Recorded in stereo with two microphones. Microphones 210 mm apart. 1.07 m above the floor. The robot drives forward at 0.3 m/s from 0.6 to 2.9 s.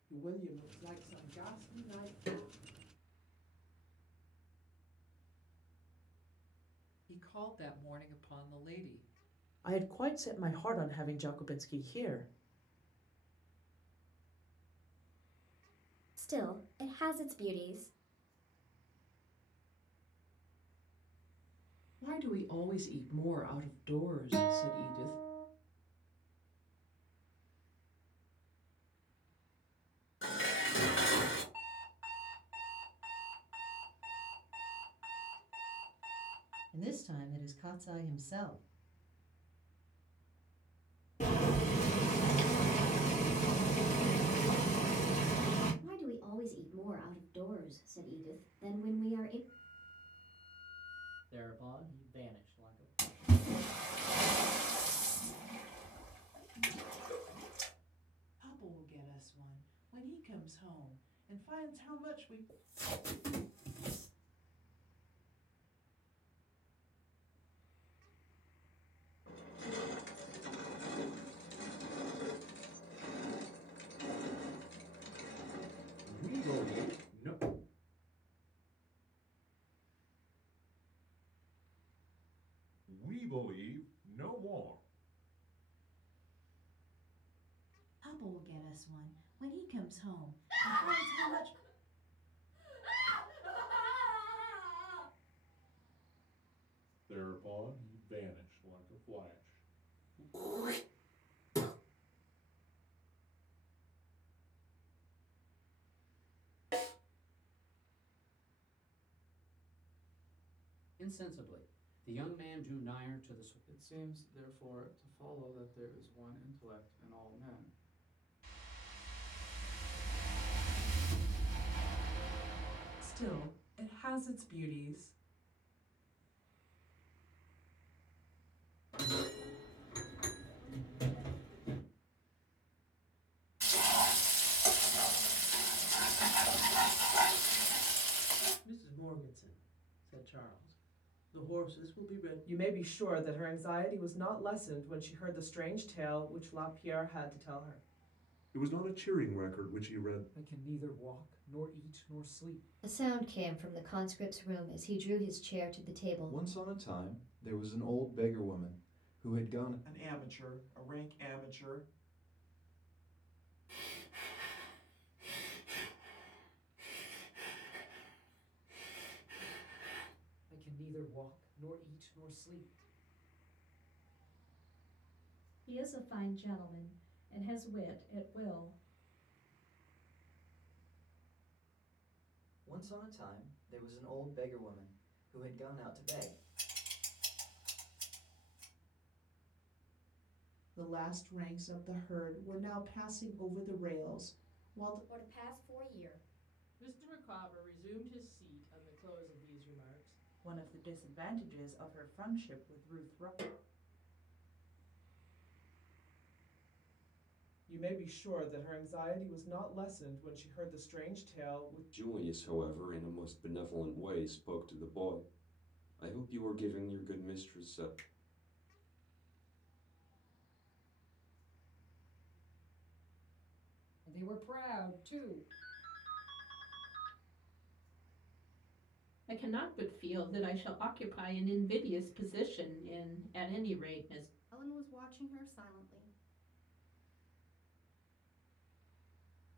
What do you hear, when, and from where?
0.1 s a woman speaking: 45° left (ahead or behind), 0.6 m; by 2.2 s 25° left (ahead or behind), 0.9 m
2.3 s a snare drum: 50° right (ahead or behind), 1.1 m
7.1 s a woman speaking: 75° left (ahead or behind), 0.5 m
9.6 s a woman speaking: 15° left (ahead or behind), 0.5 m
16.2 s a woman speaking: 15° right (ahead or behind), 0.6 m
22.0 s a woman speaking: 60° left (ahead or behind), 0.9 m
24.3 s a guitar: 15° left (ahead or behind), 1.5 m
30.2 s dishes clattering: 70° left (ahead or behind), 0.7 m
31.5 s an alarm clock: 10° right (ahead or behind), 1.1 m
36.7 s a woman speaking: 25° right (ahead or behind), 0.5 m
41.2 s boiling: 35° left (ahead or behind), 0.8 m
45.8 s a woman speaking: centre (ahead or behind), 1.3 m
49.5 s a flute: 20° left (ahead or behind), 0.7 m
51.3 s a man speaking: 35° right (ahead or behind), 1.0 m
53.0 s a splash: 5° left (ahead or behind), 2.0 m
58.4 s a woman speaking: 40° right (ahead or behind), 1.3 m
62.5 s tape being pulled: 15° left (ahead or behind), 1.3 m
69.3 s crushing: 60° left (ahead or behind), 0.6 m
76.1 s a man speaking: 65° left (ahead or behind), 1.3 m
77.4 s knocking: 10° right (ahead or behind), 0.6 m
82.9 s a man speaking: 60° right (ahead or behind), 0.7 m
88.0 s a woman speaking: 70° right (ahead or behind), 0.5 m
90.5 s a scream: 60° left (ahead or behind), 1.1 m
97.1 s a man speaking: 30° right (ahead or behind), 1.1 m
100.3 s throat clearing: 15° left (ahead or behind), 0.6 m
106.7 s a snare drum: 50° right (ahead or behind), 1.1 m
111.0 s a man speaking: 35° left (ahead or behind), 1.0 m
113.7 s a man speaking: centre (ahead or behind), 1.5 m
118.4 s a whoosh: 45° right (ahead or behind), 1.1 m
123.0 s a woman speaking: centre (ahead or behind), 1.9 m
128.9 s a bell: 20° left (ahead or behind), 1.0 m
133.6 s frying: 15° right (ahead or behind), 1.2 m
138.7 s a woman speaking: 60° left (ahead or behind), 0.7 m
142.5 s a woman speaking: 10° left (ahead or behind), 1.1 m
148.5 s a man speaking: 55° left (ahead or behind), 0.6 m
150.3 s a man speaking: 10° left (ahead or behind), 0.7 m
152.8 s a woman speaking: 20° right (ahead or behind), 0.6 m
156.3 s a man speaking: 25° left (ahead or behind), 0.5 m
159.8 s a man speaking: 15° left (ahead or behind), 1.8 m
163.7 s breathing: 10° right (ahead or behind), 1.0 m
170.5 s a man speaking: 10° right (ahead or behind), 1.7 m
175.7 s a woman speaking: 60° left (ahead or behind), 1.1 m
182.7 s a man speaking: 15° right (ahead or behind), 1.6 m
186.1 s scissors: 25° right (ahead or behind), 1.8 m
190.8 s a woman speaking: 45° right (ahead or behind), 1.5 m
195.1 s a woman speaking: 45° left (ahead or behind), 0.8 m
196.8 s a woman speaking: 10° left (ahead or behind), 0.9 m
200.4 s a woman speaking: 25° right (ahead or behind), 1.2 m
203.4 s a snare drum: 30° right (ahead or behind), 1.6 m
207.7 s a woman speaking: 30° left (ahead or behind), 0.9 m
211.9 s a man speaking: 25° left (ahead or behind), 0.7 m
218.0 s a finger snap: 70° left (ahead or behind), 1.1 m
224.1 s a woman speaking: 25° left (ahead or behind), 0.9 m
225.5 s a ringtone: 30° right (ahead or behind), 1.5 m
229.3 s a woman speaking: 30° left (ahead or behind), 1.0 m
234.5 s a woman speaking: 5° left (ahead or behind), 0.9 m